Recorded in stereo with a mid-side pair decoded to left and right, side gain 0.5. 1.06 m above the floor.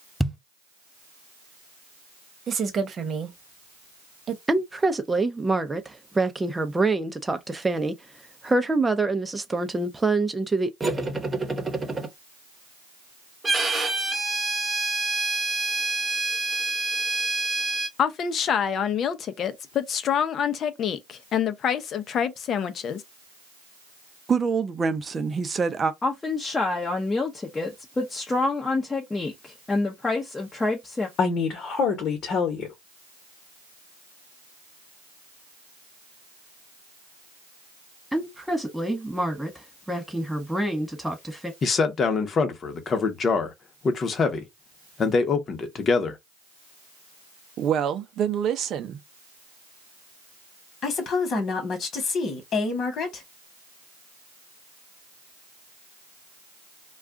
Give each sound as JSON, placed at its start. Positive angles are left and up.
{"t": 0.2, "sound": "a thud", "azimuth_deg": 5, "distance_m": 1.4}
{"t": 2.5, "sound": "a woman speaking", "azimuth_deg": -45, "distance_m": 1.0}
{"t": 4.5, "sound": "a woman speaking", "azimuth_deg": -15, "distance_m": 0.6}
{"t": 10.8, "sound": "cutlery clinking", "azimuth_deg": -20, "distance_m": 1.0}
{"t": 13.4, "sound": "a violin", "azimuth_deg": -20, "distance_m": 0.9}
{"t": 18.0, "sound": "a woman speaking", "azimuth_deg": 55, "distance_m": 0.6}
{"t": 24.3, "sound": "a woman speaking", "azimuth_deg": -30, "distance_m": 0.6}
{"t": 26.0, "sound": "a woman speaking", "azimuth_deg": 25, "distance_m": 0.8}
{"t": 31.2, "sound": "a woman speaking", "azimuth_deg": 65, "distance_m": 1.1}
{"t": 38.1, "sound": "a woman speaking", "azimuth_deg": 0, "distance_m": 1.6}
{"t": 41.6, "sound": "a man speaking", "azimuth_deg": 45, "distance_m": 0.9}
{"t": 47.6, "sound": "a woman speaking", "azimuth_deg": -60, "distance_m": 0.6}
{"t": 50.8, "sound": "a woman speaking", "azimuth_deg": 60, "distance_m": 1.3}